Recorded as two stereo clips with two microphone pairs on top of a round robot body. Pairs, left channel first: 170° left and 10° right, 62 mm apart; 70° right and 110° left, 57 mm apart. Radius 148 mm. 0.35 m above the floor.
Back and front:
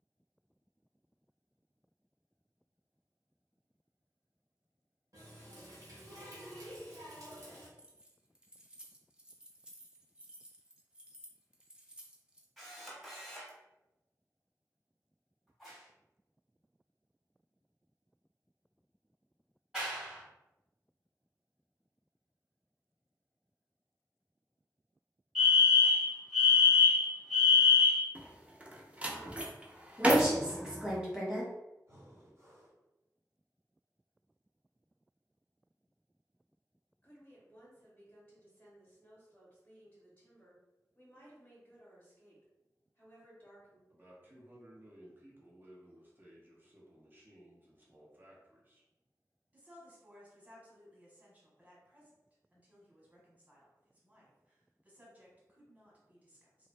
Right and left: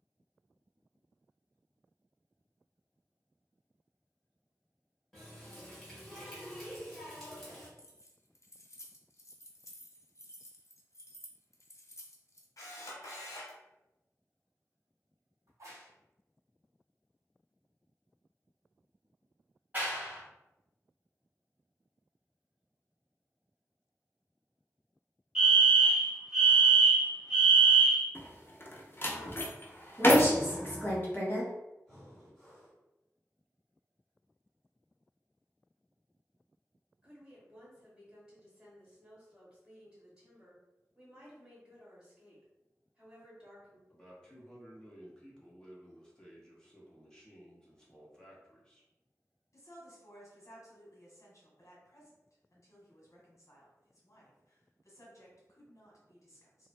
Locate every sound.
5.1 s a running tap: 15° left, 1.2 m
7.8 s keys jangling: 95° right, 0.6 m
12.6 s a camera shutter: 100° right, 0.7 m
15.5 s a crack: 80° left, 1.4 m
19.7 s a clap: 75° left, 1.4 m
25.4 s a fire alarm: 90° left, 1.8 m
28.1 s a door slam: 85° right, 0.7 m
30.0 s a woman speaking: 100° right, 1.4 m
31.9 s breathing: 25° left, 2.0 m
37.0 s a woman speaking: 165° left, 1.5 m
43.9 s a man speaking: 15° left, 1.1 m
49.5 s a woman speaking: 80° right, 1.3 m